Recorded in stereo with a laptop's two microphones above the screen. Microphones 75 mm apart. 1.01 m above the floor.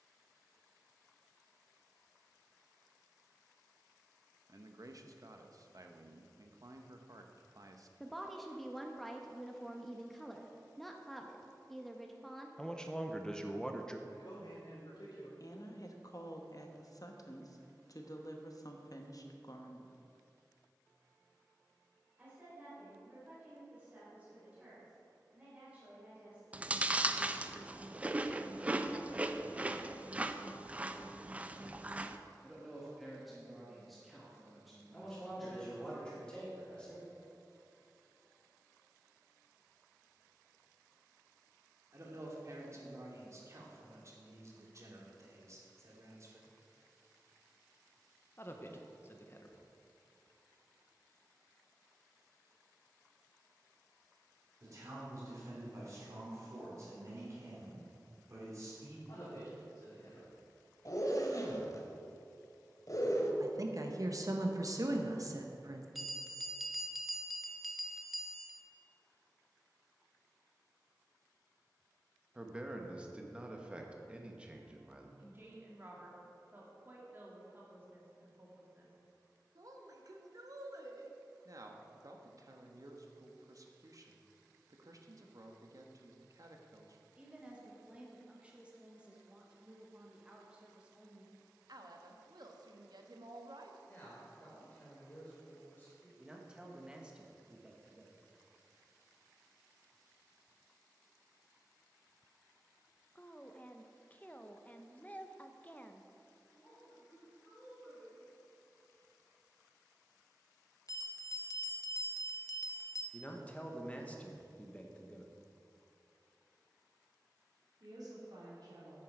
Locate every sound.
4.5 s a man speaking: 55° right (ahead or behind), 0.7 m
8.0 s a woman speaking: 5° left (ahead or behind), 0.9 m
12.6 s a man speaking: 10° left (ahead or behind), 0.6 m
14.1 s a man speaking: 70° left (ahead or behind), 4 m
15.4 s a woman speaking: 50° left (ahead or behind), 1.0 m
22.2 s a woman speaking: 20° right (ahead or behind), 3.5 m
26.5 s chewing: 15° right (ahead or behind), 0.5 m
32.4 s a man speaking: centre (ahead or behind), 1.2 m
34.9 s a man speaking: 10° left (ahead or behind), 3 m
41.9 s a man speaking: 40° right (ahead or behind), 2.5 m
48.4 s a man speaking: 35° left (ahead or behind), 1.0 m
54.6 s a man speaking: 50° right (ahead or behind), 4 m
59.1 s a man speaking: 50° left (ahead or behind), 2.5 m
60.9 s a zipper: 50° left (ahead or behind), 1.3 m
63.4 s a woman speaking: 50° right (ahead or behind), 1.2 m
66.0 s a bell: centre (ahead or behind), 1.4 m
72.3 s a man speaking: 15° right (ahead or behind), 0.9 m
75.2 s a woman speaking: 30° right (ahead or behind), 1.8 m
79.5 s a woman speaking: 50° right (ahead or behind), 1.4 m
81.5 s a man speaking: 50° right (ahead or behind), 1.4 m
87.2 s a woman speaking: 15° right (ahead or behind), 1.3 m
91.7 s a woman speaking: 65° right (ahead or behind), 1.0 m
93.9 s a man speaking: 25° left (ahead or behind), 3.5 m
96.2 s a man speaking: 15° right (ahead or behind), 1.0 m
103.2 s a woman speaking: 20° left (ahead or behind), 0.5 m
106.5 s a woman speaking: 20° left (ahead or behind), 1.9 m
110.9 s a bell: 50° left (ahead or behind), 0.9 m
113.1 s a man speaking: 15° left (ahead or behind), 0.9 m
117.8 s a woman speaking: 65° right (ahead or behind), 3.5 m